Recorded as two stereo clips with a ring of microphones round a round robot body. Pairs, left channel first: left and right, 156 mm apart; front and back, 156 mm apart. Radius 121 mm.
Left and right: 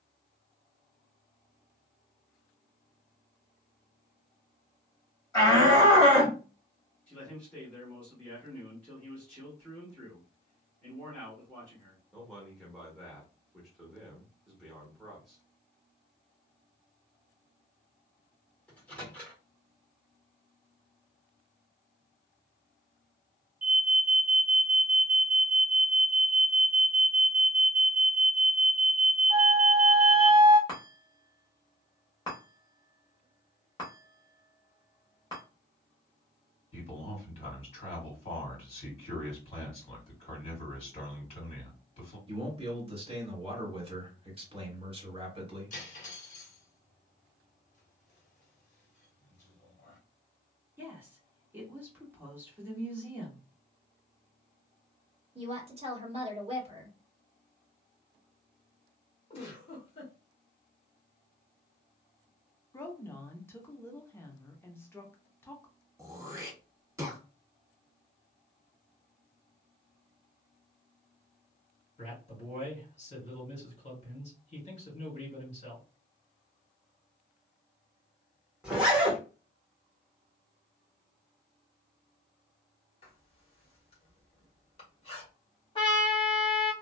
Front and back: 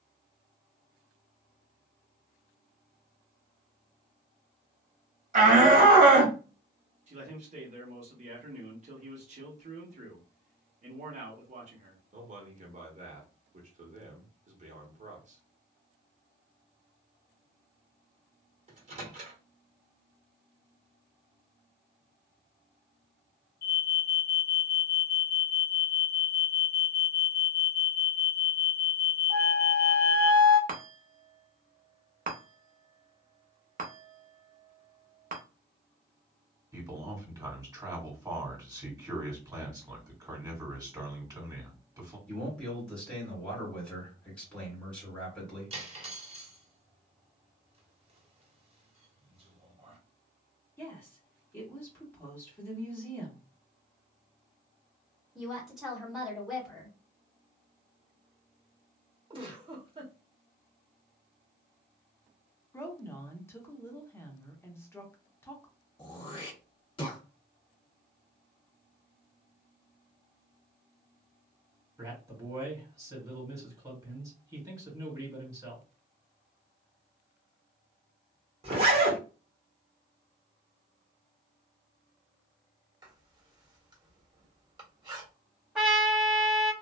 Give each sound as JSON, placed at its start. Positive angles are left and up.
{"t": 5.3, "sound": "a shout", "azimuth_deg": 155, "distance_m": 1.4}
{"t": 7.1, "sound": "a man speaking", "azimuth_deg": 170, "distance_m": 1.0}
{"t": 12.1, "sound": "a man speaking", "azimuth_deg": 180, "distance_m": 1.1}
{"t": 18.7, "sound": "a microwave", "azimuth_deg": 170, "distance_m": 1.4}
{"t": 23.6, "sound": "an alarm", "azimuth_deg": -70, "distance_m": 1.1}
{"t": 29.3, "sound": "a flute", "azimuth_deg": 175, "distance_m": 1.3}
{"t": 30.7, "sound": "a chime", "azimuth_deg": 155, "distance_m": 0.9}
{"t": 36.7, "sound": "a man speaking", "azimuth_deg": 125, "distance_m": 1.9}
{"t": 42.3, "sound": "a man speaking", "azimuth_deg": -80, "distance_m": 1.7}
{"t": 45.7, "sound": "cutlery clinking", "azimuth_deg": 130, "distance_m": 1.1}
{"t": 50.8, "sound": "a woman speaking", "azimuth_deg": -40, "distance_m": 1.4}
{"t": 55.4, "sound": "a woman speaking", "azimuth_deg": -95, "distance_m": 1.4}
{"t": 59.3, "sound": "a giggle", "azimuth_deg": 130, "distance_m": 1.1}
{"t": 62.7, "sound": "a woman speaking", "azimuth_deg": 45, "distance_m": 0.8}
{"t": 66.0, "sound": "throat clearing", "azimuth_deg": -30, "distance_m": 1.5}
{"t": 72.0, "sound": "a man speaking", "azimuth_deg": 115, "distance_m": 1.9}
{"t": 78.6, "sound": "a zipper", "azimuth_deg": -175, "distance_m": 1.2}
{"t": 83.0, "sound": "writing", "azimuth_deg": 130, "distance_m": 1.4}
{"t": 85.8, "sound": "a trumpet", "azimuth_deg": 100, "distance_m": 1.6}